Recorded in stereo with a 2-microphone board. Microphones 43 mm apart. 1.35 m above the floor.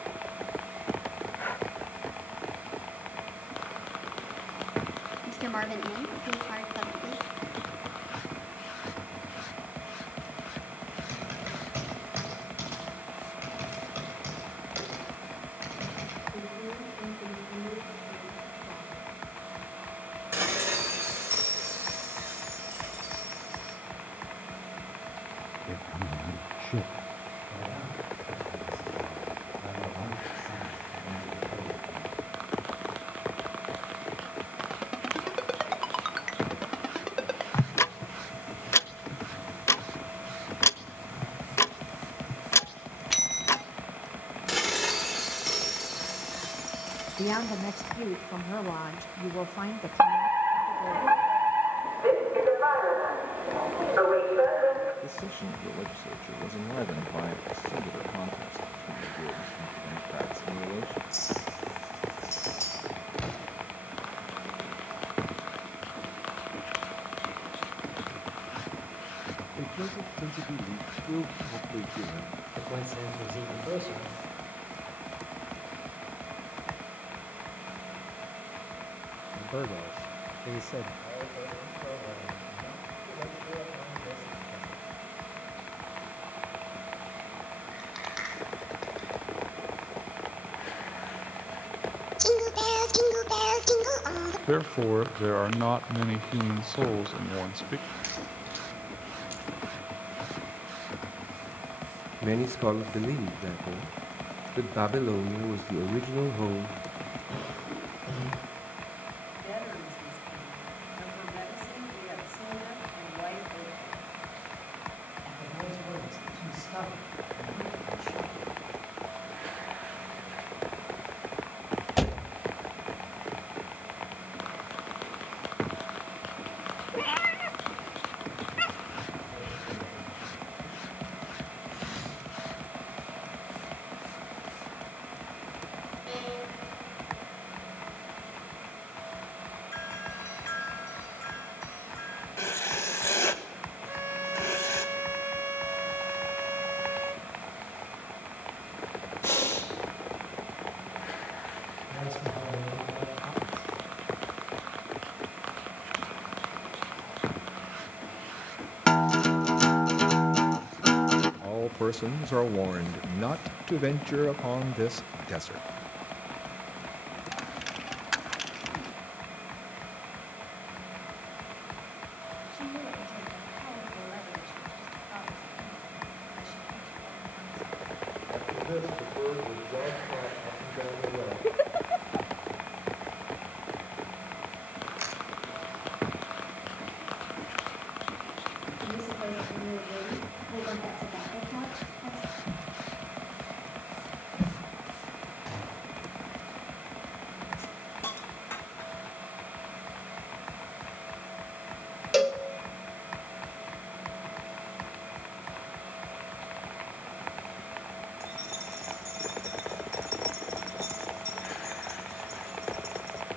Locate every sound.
1.4 s breathing: 40° left (ahead or behind), 0.9 m
5.3 s a woman speaking: 5° right (ahead or behind), 3 m
11.1 s typing on a keyboard: 65° right (ahead or behind), 7 m
16.3 s a woman speaking: 5° right (ahead or behind), 6 m
20.3 s dishes clattering: 60° right (ahead or behind), 5 m
25.7 s a man speaking: 40° left (ahead or behind), 0.7 m
27.5 s a man speaking: 55° right (ahead or behind), 8.5 m
34.6 s a ringtone: 20° right (ahead or behind), 1.0 m
37.5 s ticking: 75° left (ahead or behind), 0.6 m
43.1 s a bell: 5° right (ahead or behind), 0.7 m
44.5 s dishes clattering: 5° right (ahead or behind), 2.5 m
47.2 s a woman speaking: 75° left (ahead or behind), 1.3 m
50.0 s a fire alarm: 80° right, 4.5 m
55.0 s a man speaking: 55° left (ahead or behind), 1.1 m
61.1 s a clink: 85° left, 6 m
63.1 s an explosion: 20° left (ahead or behind), 2.5 m
69.6 s a man speaking: 35° left (ahead or behind), 1.2 m
72.6 s a man speaking: 45° right (ahead or behind), 3.5 m
79.3 s a man speaking: 75° left (ahead or behind), 0.7 m
81.0 s a man speaking: 70° left (ahead or behind), 5 m
87.7 s a rattle: 15° right (ahead or behind), 8 m
92.2 s singing: 10° left (ahead or behind), 1.1 m
94.5 s a man speaking: 20° right (ahead or behind), 0.6 m
97.9 s a crack: 50° right (ahead or behind), 3 m
102.2 s a man speaking: 65° right (ahead or behind), 1.1 m
107.3 s a cough: 15° left (ahead or behind), 9.5 m
109.4 s a woman speaking: 50° left (ahead or behind), 3.5 m
115.2 s a man speaking: 10° right (ahead or behind), 8 m
122.0 s a door slam: 5° right (ahead or behind), 1.4 m
126.9 s a cat meowing: 30° left (ahead or behind), 0.8 m
129.3 s tearing paper: 10° right (ahead or behind), 9.5 m
136.1 s a violin: 15° right (ahead or behind), 5.5 m
139.7 s a doorbell: 85° left, 8 m
142.4 s writing: 70° left (ahead or behind), 1.5 m
143.8 s a violin: 55° right (ahead or behind), 0.9 m
149.2 s breathing: 75° left (ahead or behind), 3 m
151.9 s a man speaking: 25° left (ahead or behind), 9 m
158.9 s a guitar: 15° left (ahead or behind), 0.6 m
161.4 s a man speaking: 5° right (ahead or behind), 0.7 m
167.3 s a dropped coin: 10° right (ahead or behind), 0.8 m
172.5 s a woman speaking: 20° right (ahead or behind), 4 m
178.3 s a man speaking: 85° right, 5 m
181.4 s a giggle: 45° left (ahead or behind), 0.6 m
185.0 s a camera shutter: 70° right (ahead or behind), 1.8 m
188.8 s a woman speaking: 10° right (ahead or behind), 4 m
192.5 s a whoosh: 10° left (ahead or behind), 1.7 m
195.5 s a gunshot: centre (ahead or behind), 4.5 m
197.6 s a hiss: 55° left (ahead or behind), 1.4 m
202.1 s a cowbell: 5° right (ahead or behind), 1.8 m
208.2 s keys jangling: 85° right, 9.5 m